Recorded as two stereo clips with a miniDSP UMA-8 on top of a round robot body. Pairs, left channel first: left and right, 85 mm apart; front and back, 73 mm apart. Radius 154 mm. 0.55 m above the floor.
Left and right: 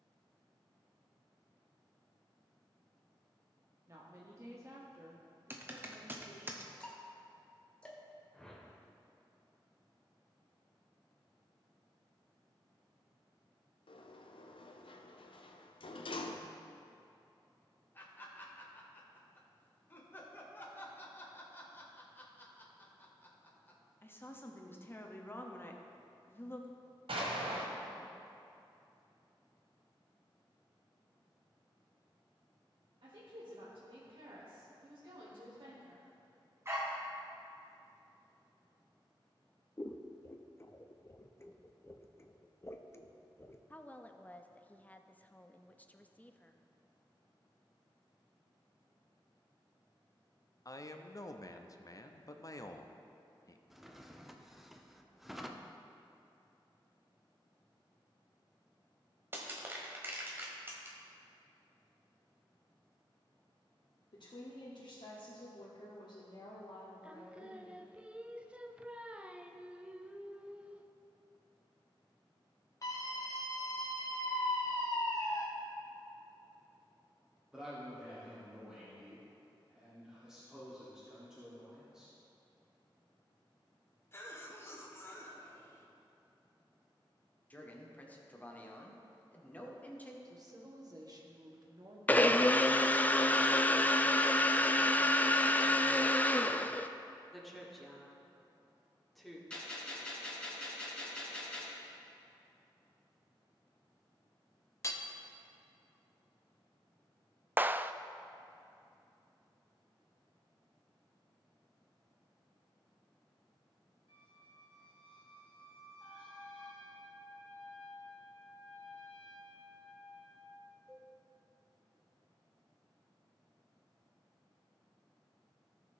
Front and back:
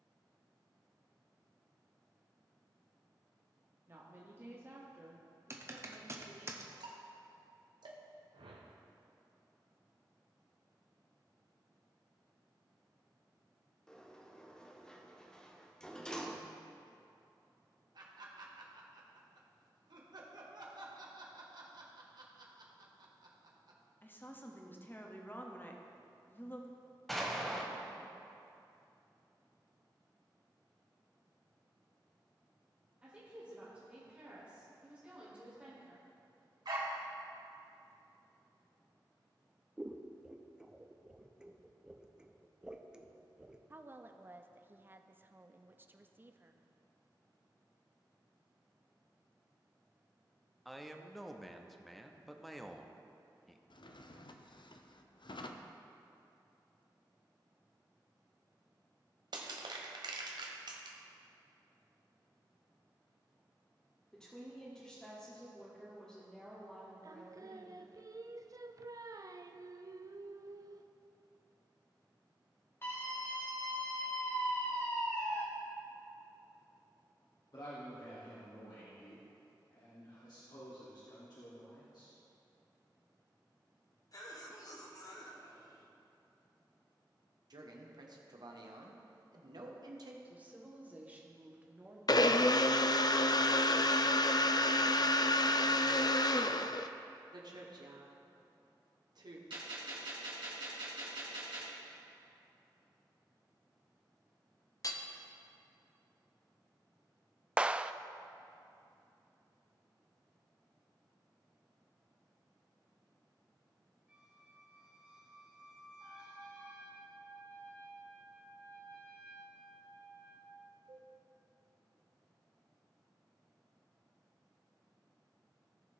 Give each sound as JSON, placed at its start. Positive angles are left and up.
{"t": 3.9, "sound": "a woman speaking", "azimuth_deg": -130, "distance_m": 1.4}
{"t": 5.5, "sound": "typing on a keyboard", "azimuth_deg": -145, "distance_m": 1.3}
{"t": 6.8, "sound": "ticking", "azimuth_deg": 165, "distance_m": 1.5}
{"t": 8.3, "sound": "a whoosh", "azimuth_deg": 175, "distance_m": 0.8}
{"t": 13.9, "sound": "a sliding door", "azimuth_deg": 80, "distance_m": 0.8}
{"t": 17.9, "sound": "laughter", "azimuth_deg": 155, "distance_m": 2.0}
{"t": 24.0, "sound": "a woman speaking", "azimuth_deg": 45, "distance_m": 1.2}
{"t": 27.1, "sound": "an explosion", "azimuth_deg": -90, "distance_m": 1.4}
{"t": 33.0, "sound": "a woman speaking", "azimuth_deg": -110, "distance_m": 2.5}
{"t": 36.6, "sound": "a dog barking", "azimuth_deg": -150, "distance_m": 2.0}
{"t": 39.8, "sound": "scissors", "azimuth_deg": 110, "distance_m": 0.9}
{"t": 43.7, "sound": "a woman speaking", "azimuth_deg": 145, "distance_m": 0.8}
{"t": 50.6, "sound": "a man speaking", "azimuth_deg": 90, "distance_m": 0.9}
{"t": 53.7, "sound": "a drawer", "azimuth_deg": -5, "distance_m": 0.6}
{"t": 59.3, "sound": "crushing", "azimuth_deg": -155, "distance_m": 1.3}
{"t": 64.1, "sound": "a woman speaking", "azimuth_deg": 80, "distance_m": 1.7}
{"t": 67.0, "sound": "singing", "azimuth_deg": -165, "distance_m": 0.7}
{"t": 72.8, "sound": "a scream", "azimuth_deg": 50, "distance_m": 1.3}
{"t": 77.5, "sound": "a man speaking", "azimuth_deg": -10, "distance_m": 1.9}
{"t": 84.1, "sound": "a cough", "azimuth_deg": 30, "distance_m": 2.0}
{"t": 87.5, "sound": "a man speaking", "azimuth_deg": 160, "distance_m": 1.6}
{"t": 90.2, "sound": "a woman speaking", "azimuth_deg": -115, "distance_m": 1.9}
{"t": 92.1, "sound": "a blender", "azimuth_deg": 20, "distance_m": 0.5}
{"t": 97.3, "sound": "a woman speaking", "azimuth_deg": 180, "distance_m": 2.0}
{"t": 99.5, "sound": "a gunshot", "azimuth_deg": 170, "distance_m": 3.5}
{"t": 104.8, "sound": "hammering", "azimuth_deg": 35, "distance_m": 0.9}
{"t": 107.6, "sound": "a clap", "azimuth_deg": -125, "distance_m": 0.5}
{"t": 114.1, "sound": "a squeak", "azimuth_deg": 105, "distance_m": 1.8}
{"t": 116.0, "sound": "a trumpet", "azimuth_deg": -165, "distance_m": 3.0}
{"t": 120.9, "sound": "a cowbell", "azimuth_deg": -170, "distance_m": 1.8}